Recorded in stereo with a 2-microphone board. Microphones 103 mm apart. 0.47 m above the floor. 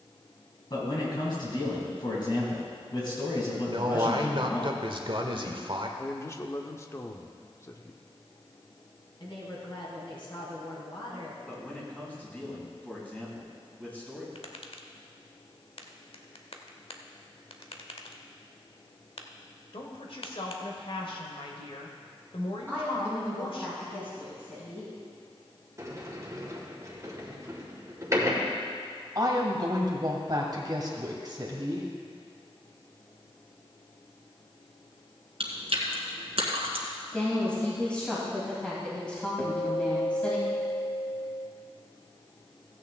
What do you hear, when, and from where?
0.7 s a man speaking: 50° left (ahead or behind), 3.5 m
3.7 s a man speaking: 55° right (ahead or behind), 1.1 m
6.0 s a man speaking: 30° left (ahead or behind), 0.8 m
9.2 s a woman speaking: 55° left (ahead or behind), 4 m
11.5 s a man speaking: 15° left (ahead or behind), 3 m
14.3 s tapping: 65° left (ahead or behind), 0.8 m
19.7 s a woman speaking: 65° left (ahead or behind), 1.5 m
22.7 s a woman speaking: 25° left (ahead or behind), 3.5 m
25.8 s a sliding door: 30° right (ahead or behind), 1.7 m
29.1 s a woman speaking: 40° right (ahead or behind), 2 m
35.4 s chewing: 70° right (ahead or behind), 1.6 m
37.1 s a woman speaking: 10° left (ahead or behind), 2.5 m
39.4 s a guitar: 20° left (ahead or behind), 1.2 m